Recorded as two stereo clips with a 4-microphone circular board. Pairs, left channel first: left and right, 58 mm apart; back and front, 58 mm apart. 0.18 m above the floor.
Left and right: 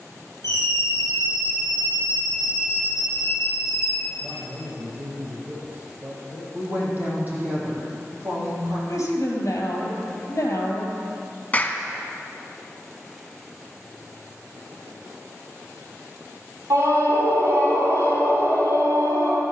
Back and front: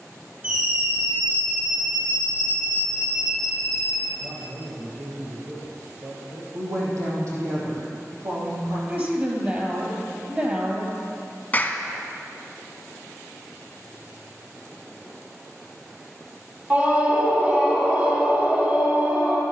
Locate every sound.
0.4 s a scream: 55° left, 4.5 m
4.2 s a man speaking: 30° right, 5 m
6.5 s a woman speaking: 30° right, 5.5 m
8.9 s a woman speaking: 65° left, 3.5 m
11.5 s a clap: 135° left, 1.2 m
16.7 s a scream: 60° right, 4.5 m